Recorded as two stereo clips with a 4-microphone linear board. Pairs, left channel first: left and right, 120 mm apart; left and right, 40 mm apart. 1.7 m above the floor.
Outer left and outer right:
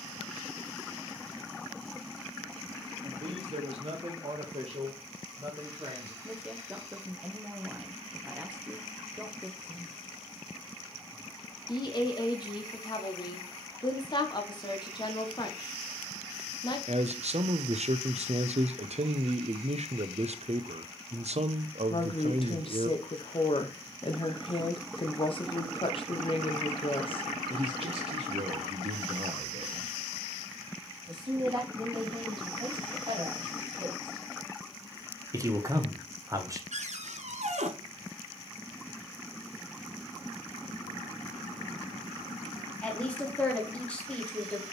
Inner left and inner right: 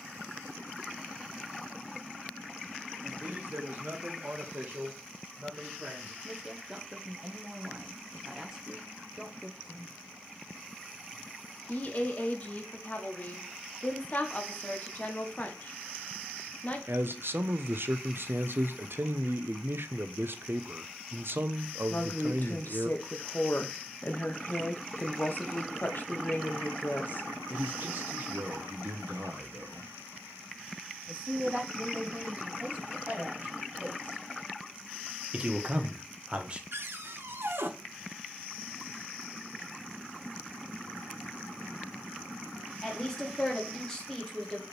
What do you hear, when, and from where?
3.0 s a man speaking: 40° right (ahead or behind), 1.3 m; by 6.1 s 25° right (ahead or behind), 1.6 m
6.2 s a woman speaking: 10° right (ahead or behind), 0.7 m
11.7 s a woman speaking: 35° left (ahead or behind), 1.1 m
16.9 s a man speaking: 65° right (ahead or behind), 0.5 m
21.9 s a woman speaking: 50° left (ahead or behind), 0.8 m
27.5 s a man speaking: 50° right (ahead or behind), 0.7 m
31.1 s a woman speaking: 40° right (ahead or behind), 2.5 m
35.3 s a man speaking: 25° right (ahead or behind), 0.9 m
36.7 s a cupboard door: 70° right (ahead or behind), 0.6 m
42.8 s a woman speaking: 10° left (ahead or behind), 1.7 m